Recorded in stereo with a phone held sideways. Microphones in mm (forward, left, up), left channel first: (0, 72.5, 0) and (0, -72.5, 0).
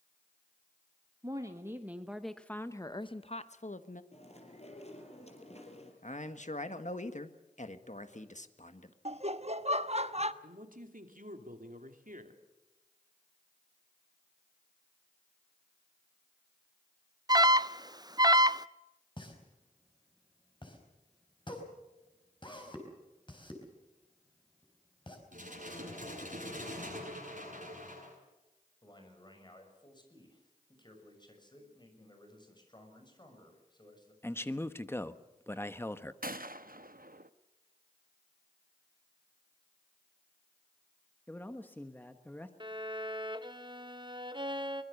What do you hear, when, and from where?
1.2 s a woman speaking: 25° right (ahead or behind), 1.6 m; by 4.0 s 65° left (ahead or behind), 1.4 m
4.1 s chewing: 45° left (ahead or behind), 4 m
6.0 s a man speaking: 55° left (ahead or behind), 1.7 m
9.1 s laughter: 45° right (ahead or behind), 1.2 m
10.4 s a man speaking: 70° right (ahead or behind), 2.5 m
17.3 s an alarm: 30° right (ahead or behind), 0.5 m
19.2 s a pop: 35° left (ahead or behind), 4.5 m
25.3 s dishes clattering: 60° right (ahead or behind), 8.5 m
28.8 s a man speaking: 30° left (ahead or behind), 6 m
34.2 s a man speaking: 15° left (ahead or behind), 1.1 m
36.2 s a gunshot: 80° right, 0.8 m
41.3 s a man speaking: 15° left (ahead or behind), 1.2 m
42.6 s a violin: 35° right (ahead or behind), 1.3 m